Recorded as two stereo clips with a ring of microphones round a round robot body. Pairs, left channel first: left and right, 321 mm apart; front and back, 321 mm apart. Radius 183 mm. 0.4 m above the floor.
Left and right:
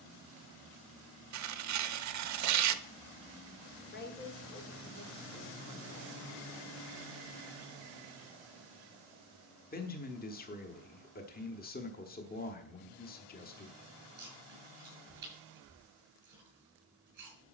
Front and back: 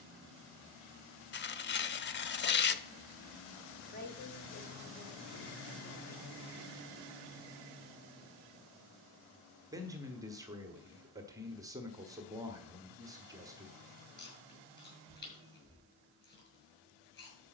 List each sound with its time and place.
1.3 s tearing paper: 55° right, 0.7 m
3.9 s a woman speaking: 45° left, 1.8 m
9.7 s a man speaking: 110° left, 1.2 m
14.2 s chewing: 60° right, 7.5 m